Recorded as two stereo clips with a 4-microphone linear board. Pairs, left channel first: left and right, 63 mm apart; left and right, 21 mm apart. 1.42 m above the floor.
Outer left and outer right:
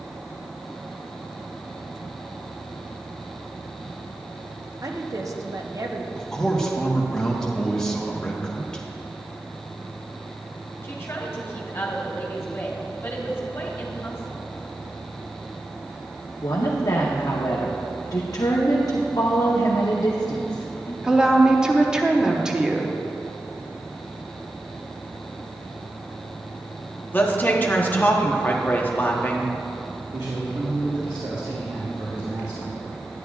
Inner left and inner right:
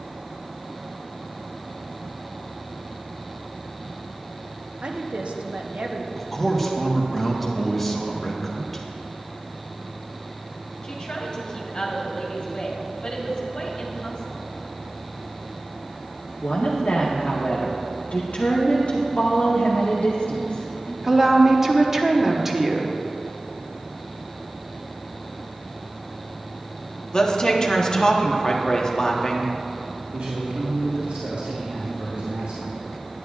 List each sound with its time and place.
4.8 s a woman speaking: 60° right (ahead or behind), 0.8 m
6.2 s a man speaking: 10° left (ahead or behind), 1.1 m
10.8 s a woman speaking: 40° left (ahead or behind), 2.5 m
16.4 s a woman speaking: 75° left (ahead or behind), 0.9 m
21.0 s a woman speaking: 15° right (ahead or behind), 0.8 m
27.1 s a woman speaking: 30° left (ahead or behind), 0.9 m
30.1 s a man speaking: 80° right, 1.3 m